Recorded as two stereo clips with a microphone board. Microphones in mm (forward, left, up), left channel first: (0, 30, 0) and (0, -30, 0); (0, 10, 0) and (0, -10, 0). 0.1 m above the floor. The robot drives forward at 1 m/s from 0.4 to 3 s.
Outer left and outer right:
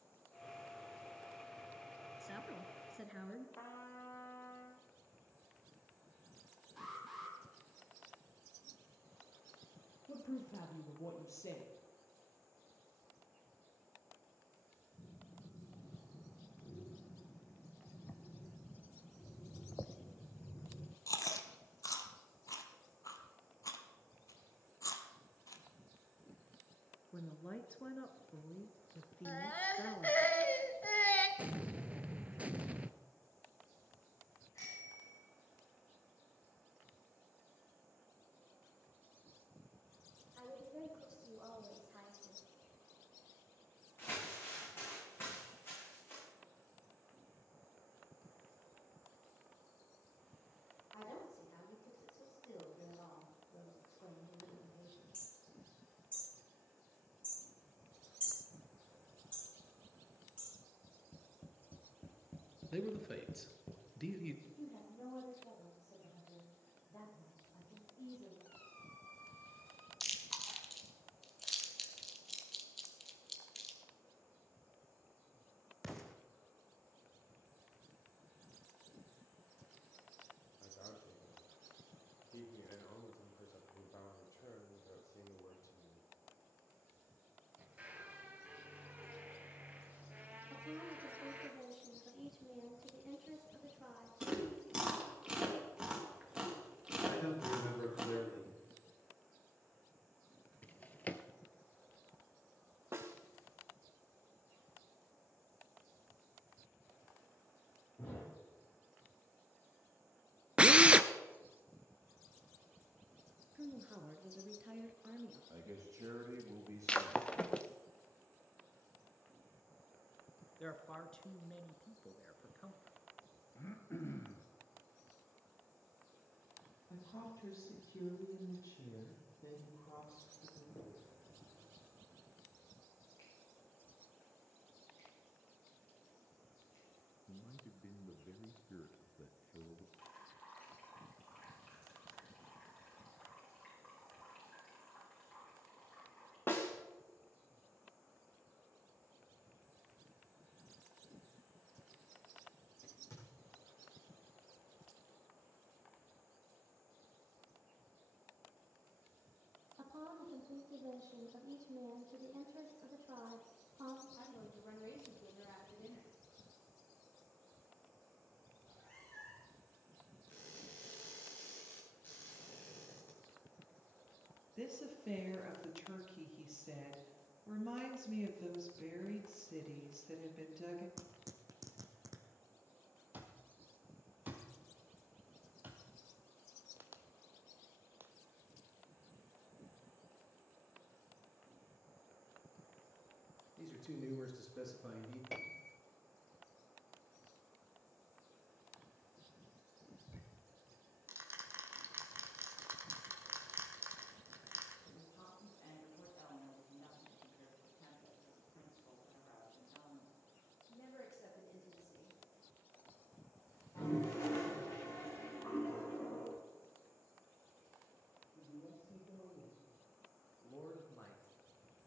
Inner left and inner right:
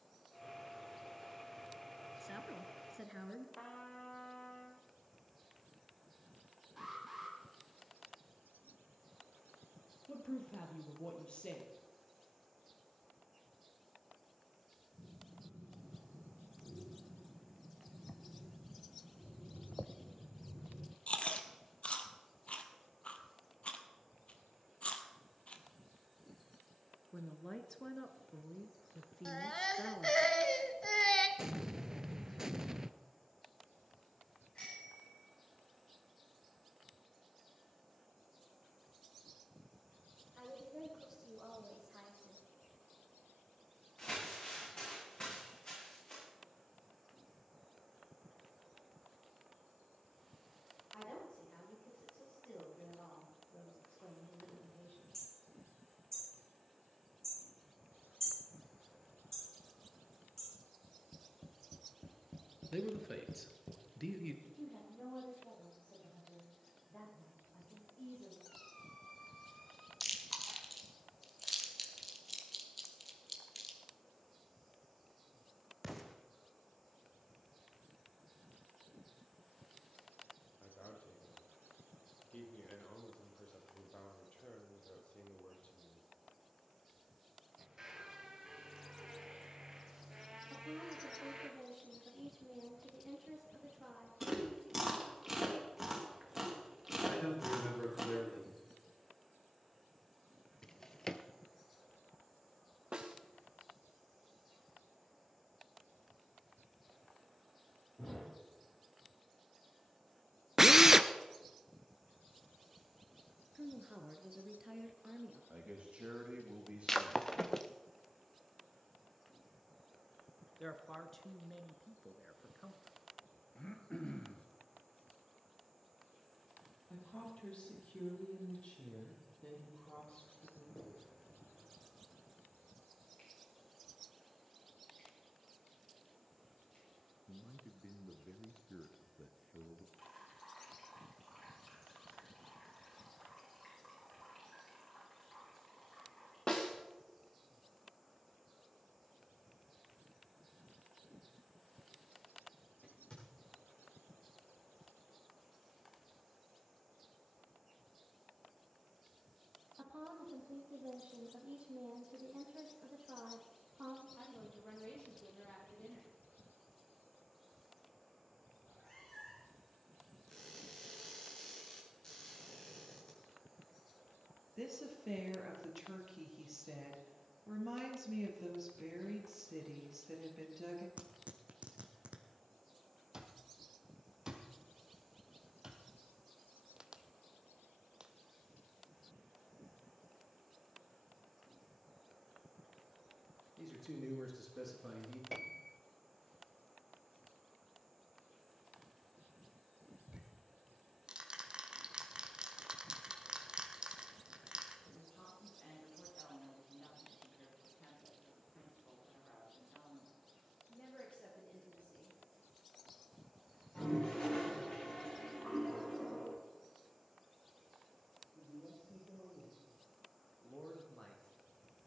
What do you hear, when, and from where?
2.2 s a woman speaking: 5° right (ahead or behind), 1.1 m
3.6 s a trumpet: 45° left (ahead or behind), 1.5 m
6.8 s an alarm: centre (ahead or behind), 3 m
10.1 s a woman speaking: 60° left (ahead or behind), 2.5 m
15.0 s breathing: 30° left (ahead or behind), 0.5 m
21.1 s chewing: 65° left (ahead or behind), 1.0 m
27.1 s a woman speaking: 20° left (ahead or behind), 1.2 m
29.2 s a baby crying: 30° left (ahead or behind), 0.8 m
31.4 s an explosion: 25° right (ahead or behind), 0.5 m
34.5 s a bicycle bell: 65° left (ahead or behind), 5 m
40.3 s a woman speaking: 20° right (ahead or behind), 4 m
44.0 s crumpling: 45° left (ahead or behind), 8 m
50.9 s a woman speaking: 80° left, 8 m
55.1 s hammering: 25° left (ahead or behind), 6.5 m
60.8 s tapping: 20° left (ahead or behind), 2 m
62.7 s a man speaking: 5° left (ahead or behind), 1.6 m
64.4 s a woman speaking: 60° left (ahead or behind), 6.5 m
68.5 s a squeak: 25° left (ahead or behind), 3.5 m
70.0 s chewing: 5° left (ahead or behind), 1.7 m
75.8 s an explosion: 5° left (ahead or behind), 1.3 m
80.6 s a man speaking: 60° left (ahead or behind), 2.5 m
87.6 s a squeak: 25° right (ahead or behind), 1.7 m
90.5 s a woman speaking: 5° right (ahead or behind), 2.5 m
94.2 s chewing: 10° right (ahead or behind), 3.5 m
97.1 s a man speaking: 75° left (ahead or behind), 7 m
100.6 s a drawer: 25° left (ahead or behind), 0.7 m
102.9 s a snare drum: 45° right (ahead or behind), 1.5 m
108.0 s a thud: 40° left (ahead or behind), 8 m
110.6 s a drill: 20° right (ahead or behind), 0.6 m
113.5 s a woman speaking: 20° right (ahead or behind), 1.6 m
115.5 s a man speaking: 70° right (ahead or behind), 5 m
116.9 s breaking glass: 20° left (ahead or behind), 1.0 m
120.6 s a man speaking: 10° left (ahead or behind), 1.1 m
123.5 s throat clearing: 45° left (ahead or behind), 1.4 m
126.9 s a woman speaking: 65° left (ahead or behind), 3.5 m
130.8 s a finger snap: 75° left (ahead or behind), 6.5 m
137.3 s a man speaking: 25° left (ahead or behind), 1.3 m
139.9 s dripping: 20° left (ahead or behind), 6 m
146.5 s a snare drum: 40° left (ahead or behind), 2.5 m
152.8 s a crack: 50° left (ahead or behind), 7.5 m
159.8 s a woman speaking: 70° right (ahead or behind), 3.5 m
164.2 s a woman speaking: 65° left (ahead or behind), 4 m
168.6 s a cat meowing: 20° left (ahead or behind), 5.5 m
170.3 s crushing: 30° left (ahead or behind), 4.5 m
174.6 s a woman speaking: 10° right (ahead or behind), 3 m
181.0 s tearing paper: 80° right, 1.2 m
183.1 s an alarm clock: 30° right (ahead or behind), 1.8 m
186.8 s a crack: 40° right (ahead or behind), 0.7 m
193.6 s a man speaking: 5° right (ahead or behind), 4 m
195.3 s a piano: centre (ahead or behind), 0.5 m
200.1 s ticking: 40° right (ahead or behind), 1.4 m
204.8 s a woman speaking: 80° left, 8.5 m
210.7 s a woman speaking: 70° left (ahead or behind), 7.5 m
213.8 s a toilet flushing: 55° left (ahead or behind), 4.5 m
218.3 s a man speaking: 45° left (ahead or behind), 4 m
220.4 s a man speaking: 40° left (ahead or behind), 3 m